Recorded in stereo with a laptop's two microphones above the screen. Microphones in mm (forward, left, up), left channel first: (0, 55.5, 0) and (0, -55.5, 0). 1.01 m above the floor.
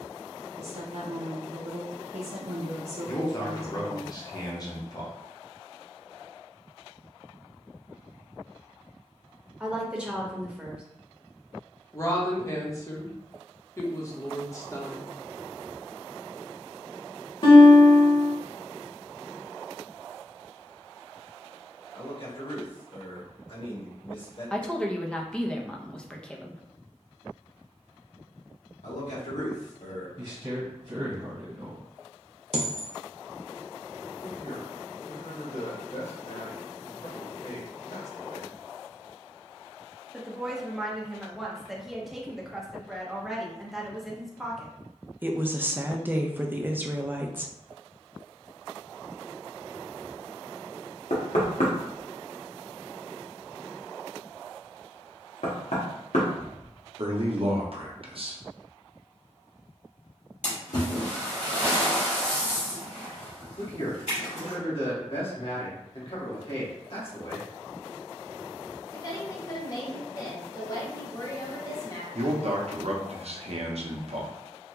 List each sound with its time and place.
0.6 s a woman speaking: 65° right (ahead or behind), 0.6 m
3.1 s a man speaking: 35° left (ahead or behind), 0.7 m
9.6 s a woman speaking: 10° right (ahead or behind), 1.1 m
11.9 s a woman speaking: 25° left (ahead or behind), 1.1 m
17.4 s a guitar: 45° left (ahead or behind), 0.8 m
21.9 s a man speaking: 50° left (ahead or behind), 1.6 m
24.5 s a woman speaking: 10° left (ahead or behind), 0.6 m
28.8 s a man speaking: 80° left, 1.5 m
30.2 s a man speaking: 55° right (ahead or behind), 1.1 m
32.5 s a dropped coin: 60° right (ahead or behind), 0.5 m
34.2 s a man speaking: 70° left (ahead or behind), 1.3 m
40.1 s a woman speaking: centre (ahead or behind), 0.9 m
45.2 s a woman speaking: 15° right (ahead or behind), 0.5 m
51.1 s knocking: 85° left, 1.0 m
57.0 s a man speaking: 55° right (ahead or behind), 0.6 m
60.4 s a splash: 80° left, 1.8 m
63.6 s a man speaking: 50° left (ahead or behind), 1.5 m
68.9 s a woman speaking: 30° left (ahead or behind), 0.9 m
72.2 s a man speaking: 60° right (ahead or behind), 0.6 m